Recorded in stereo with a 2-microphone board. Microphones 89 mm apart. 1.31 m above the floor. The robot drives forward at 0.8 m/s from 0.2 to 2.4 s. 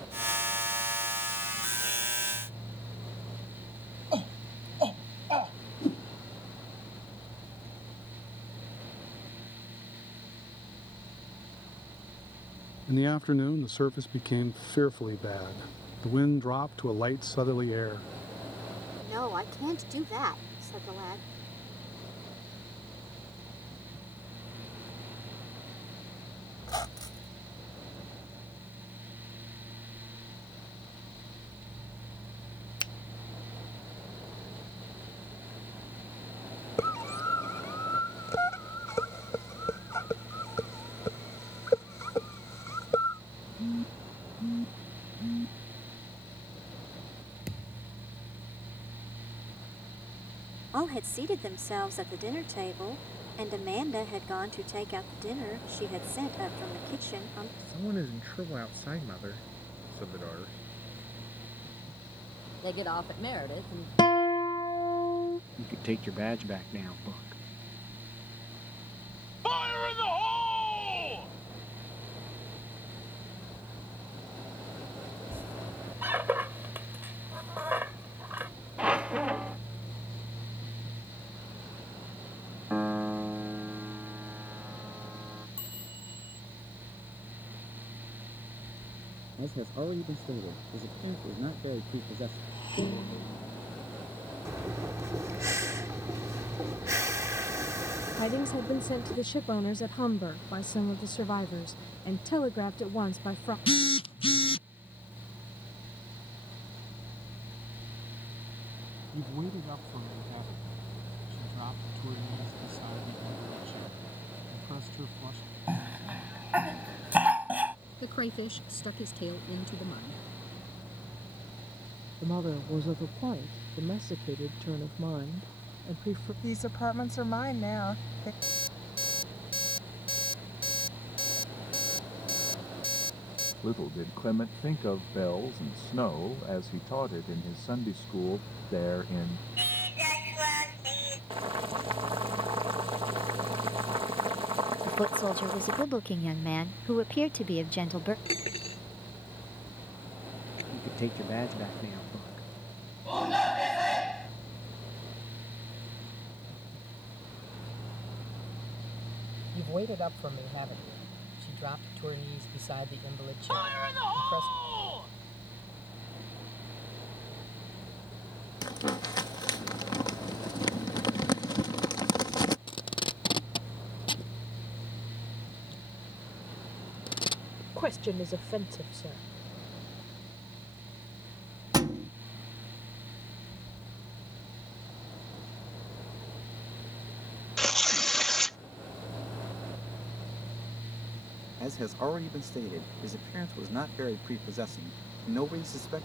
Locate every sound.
4.1 s a shout: 85° right
5.8 s a whoosh: 75° left (ahead or behind)
12.9 s a man speaking: 50° left (ahead or behind)
19.0 s a woman speaking: 40° right (ahead or behind)
26.6 s a squeak: 45° left (ahead or behind)
32.8 s a finger snap: 55° left (ahead or behind)
36.8 s a scream: 30° left (ahead or behind)
43.6 s a phone buzzing: 5° left (ahead or behind)
47.5 s a thud: 5° right (ahead or behind)
50.7 s a woman speaking: 25° right (ahead or behind)
57.6 s a man speaking: 20° right (ahead or behind)
62.6 s a woman speaking: 55° left (ahead or behind)
64.0 s a guitar: 50° left (ahead or behind)
65.6 s a man speaking: 10° right (ahead or behind)
69.4 s a man speaking: 10° left (ahead or behind)
75.3 s a squeak: 20° right (ahead or behind)
78.8 s a squeak: 15° right (ahead or behind)
82.7 s a piano: 15° right (ahead or behind)
85.6 s a chime: 25° right (ahead or behind)
89.4 s a man speaking: 75° right (ahead or behind)
92.5 s dishes clattering: 60° left (ahead or behind)
94.5 s breathing: 35° right (ahead or behind)
98.2 s a woman speaking: 50° left (ahead or behind)
103.7 s a phone buzzing: 70° left (ahead or behind)
109.1 s a man speaking: 85° right
115.7 s a cough: 20° right (ahead or behind)
118.0 s a woman speaking: 70° left (ahead or behind)
122.2 s a woman speaking: 50° right (ahead or behind)
126.4 s a woman speaking: 35° left (ahead or behind)
128.4 s an alarm clock: 75° left (ahead or behind)
133.6 s a man speaking: 50° left (ahead or behind)
139.6 s singing: 25° right (ahead or behind)
141.3 s boiling: 70° right (ahead or behind)
144.8 s a woman speaking: 15° left (ahead or behind)
148.2 s cutlery clinking: 85° left
150.7 s a man speaking: 35° left (ahead or behind)
153.1 s a shout: centre (ahead or behind)
159.5 s a man speaking: 80° right
163.5 s a man speaking: 20° right (ahead or behind)
168.6 s crumpling: 50° left (ahead or behind)
172.7 s tape being pulled: 60° left (ahead or behind)
177.6 s a woman speaking: 5° left (ahead or behind)
181.7 s a thud: 45° right (ahead or behind)
187.6 s tearing paper: 5° left (ahead or behind)
191.6 s a man speaking: 35° right (ahead or behind)